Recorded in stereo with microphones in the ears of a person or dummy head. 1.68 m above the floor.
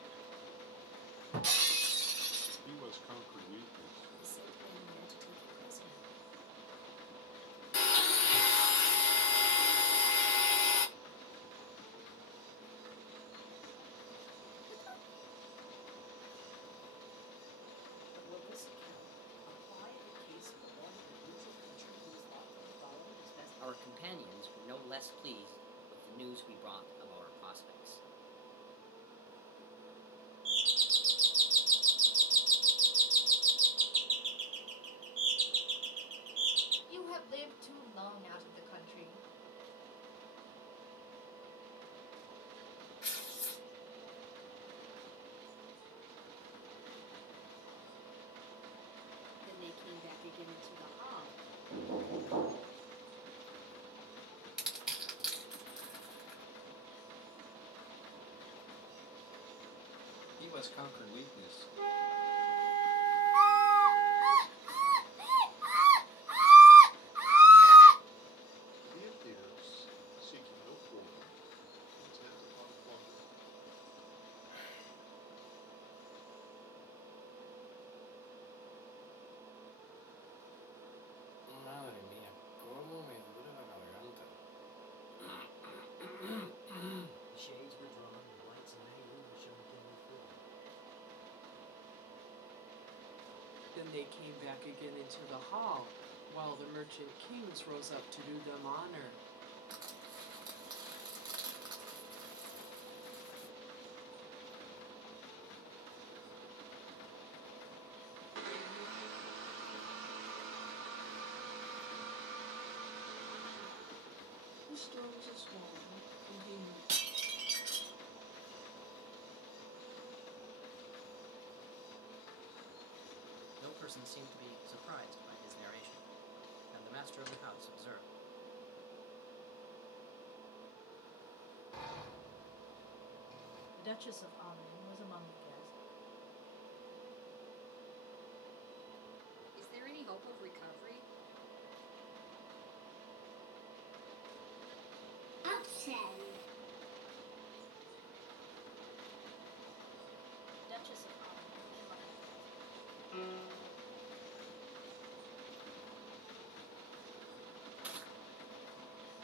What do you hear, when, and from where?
1.3 s breaking glass: 30° right (ahead or behind), 1.5 m
2.6 s a man speaking: 5° right (ahead or behind), 0.6 m
4.2 s a woman speaking: 55° right (ahead or behind), 1.0 m
7.7 s a blender: 75° left (ahead or behind), 1.1 m
14.7 s a giggle: 25° left (ahead or behind), 0.7 m
18.1 s a man speaking: 45° left (ahead or behind), 1.4 m
23.6 s a man speaking: 5° right (ahead or behind), 0.7 m
30.4 s a doorbell: 40° right (ahead or behind), 0.7 m
36.9 s a woman speaking: 40° left (ahead or behind), 1.6 m
43.0 s tearing paper: 35° left (ahead or behind), 1.8 m
49.5 s a woman speaking: 30° right (ahead or behind), 1.4 m
51.7 s knocking: 20° right (ahead or behind), 0.6 m
54.6 s crushing: 5° left (ahead or behind), 1.5 m
60.4 s a man speaking: 50° left (ahead or behind), 1.4 m
61.8 s a flute: 40° right (ahead or behind), 0.8 m
63.3 s a scream: 20° right (ahead or behind), 0.8 m
68.8 s a man speaking: 35° left (ahead or behind), 1.3 m
74.5 s whispering: 40° left (ahead or behind), 1.6 m
81.5 s a cough: 15° left (ahead or behind), 1.2 m
87.3 s a man speaking: 35° left (ahead or behind), 1.6 m
93.8 s a woman speaking: 55° right (ahead or behind), 0.6 m
99.7 s crushing: 25° right (ahead or behind), 0.5 m
108.3 s a blender: 50° right (ahead or behind), 0.5 m
114.7 s a woman speaking: 35° right (ahead or behind), 0.9 m
116.9 s dishes clattering: 35° right (ahead or behind), 1.2 m
123.6 s a man speaking: 70° right (ahead or behind), 0.8 m
127.3 s snoring: 60° left (ahead or behind), 1.2 m
131.7 s a sliding door: 30° left (ahead or behind), 1.4 m
133.8 s a woman speaking: 65° left (ahead or behind), 1.2 m
139.6 s a woman speaking: 50° right (ahead or behind), 0.6 m
145.4 s a child speaking: 35° right (ahead or behind), 0.8 m
150.6 s a woman speaking: 20° right (ahead or behind), 1.2 m
153.1 s a piano: 45° left (ahead or behind), 0.5 m
157.8 s crushing: 5° right (ahead or behind), 0.7 m